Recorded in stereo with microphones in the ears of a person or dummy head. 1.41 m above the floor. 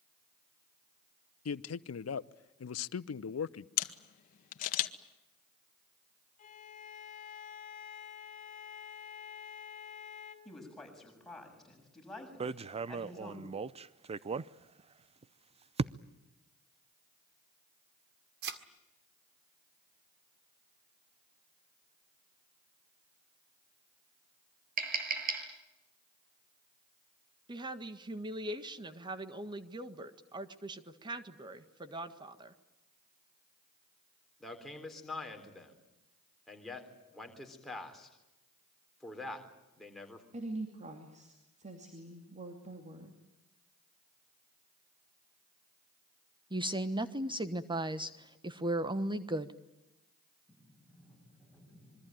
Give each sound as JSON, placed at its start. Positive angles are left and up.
{"t": 1.4, "sound": "a man speaking", "side_deg": 85, "distance_m": 0.8}
{"t": 3.8, "sound": "a camera shutter", "side_deg": 50, "distance_m": 1.7}
{"t": 6.4, "sound": "a violin", "side_deg": 40, "distance_m": 3.5}
{"t": 10.4, "sound": "a woman speaking", "side_deg": 0, "distance_m": 7.5}
{"t": 12.4, "sound": "hammering", "side_deg": -35, "distance_m": 0.6}
{"t": 18.4, "sound": "a thud", "side_deg": -55, "distance_m": 1.7}
{"t": 24.8, "sound": "tapping", "side_deg": -55, "distance_m": 7.0}
{"t": 27.5, "sound": "a woman speaking", "side_deg": -25, "distance_m": 1.6}
{"t": 34.4, "sound": "a man speaking", "side_deg": 0, "distance_m": 4.0}
{"t": 40.3, "sound": "a woman speaking", "side_deg": -40, "distance_m": 2.5}
{"t": 46.5, "sound": "a woman speaking", "side_deg": -25, "distance_m": 1.2}
{"t": 50.5, "sound": "a sliding door", "side_deg": -10, "distance_m": 8.0}